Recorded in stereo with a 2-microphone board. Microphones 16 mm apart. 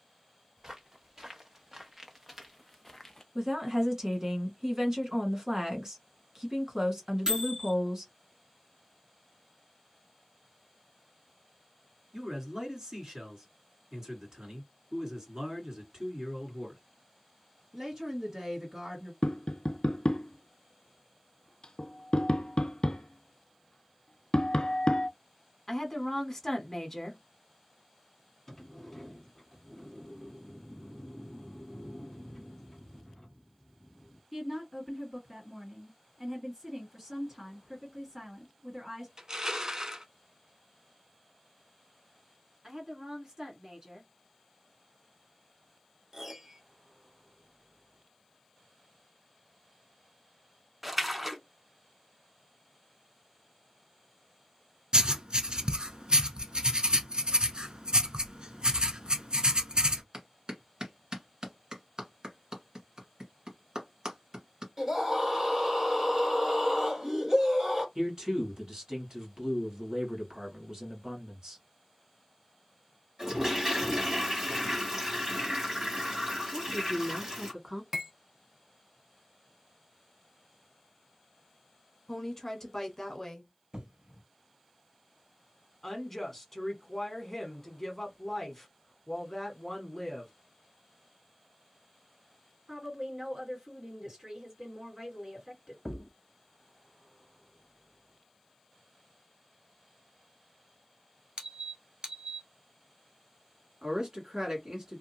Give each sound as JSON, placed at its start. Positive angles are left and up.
{"t": 0.6, "sound": "footsteps", "side_deg": -35, "distance_m": 1.7}
{"t": 3.4, "sound": "a woman speaking", "side_deg": -35, "distance_m": 1.3}
{"t": 7.3, "sound": "a microwave", "side_deg": -35, "distance_m": 1.8}
{"t": 12.1, "sound": "a man speaking", "side_deg": -45, "distance_m": 2.5}
{"t": 17.7, "sound": "a woman speaking", "side_deg": -40, "distance_m": 2.0}
{"t": 19.2, "sound": "tapping", "side_deg": 60, "distance_m": 0.5}
{"t": 25.7, "sound": "a woman speaking", "side_deg": 15, "distance_m": 1.1}
{"t": 28.5, "sound": "a sliding door", "side_deg": 10, "distance_m": 1.0}
{"t": 34.3, "sound": "a woman speaking", "side_deg": -15, "distance_m": 1.6}
{"t": 39.2, "sound": "crushing", "side_deg": -40, "distance_m": 0.6}
{"t": 42.6, "sound": "a woman speaking", "side_deg": -40, "distance_m": 1.5}
{"t": 46.1, "sound": "a piano", "side_deg": -25, "distance_m": 0.8}
{"t": 50.8, "sound": "a splash", "side_deg": -10, "distance_m": 0.7}
{"t": 54.9, "sound": "writing", "side_deg": -55, "distance_m": 0.5}
{"t": 60.1, "sound": "a clap", "side_deg": -45, "distance_m": 1.2}
{"t": 64.8, "sound": "a scream", "side_deg": -25, "distance_m": 1.9}
{"t": 68.0, "sound": "a man speaking", "side_deg": -50, "distance_m": 1.7}
{"t": 73.2, "sound": "a toilet flushing", "side_deg": -35, "distance_m": 2.0}
{"t": 76.5, "sound": "a woman speaking", "side_deg": -10, "distance_m": 1.3}
{"t": 77.9, "sound": "cutlery clinking", "side_deg": -25, "distance_m": 0.7}
{"t": 82.1, "sound": "a woman speaking", "side_deg": 25, "distance_m": 1.1}
{"t": 83.7, "sound": "an explosion", "side_deg": -65, "distance_m": 1.8}
{"t": 85.8, "sound": "a woman speaking", "side_deg": 15, "distance_m": 1.0}
{"t": 92.7, "sound": "a woman speaking", "side_deg": -50, "distance_m": 2.5}
{"t": 95.8, "sound": "a thud", "side_deg": 40, "distance_m": 0.5}
{"t": 101.4, "sound": "a squeak", "side_deg": -65, "distance_m": 0.9}
{"t": 103.8, "sound": "a man speaking", "side_deg": -45, "distance_m": 1.8}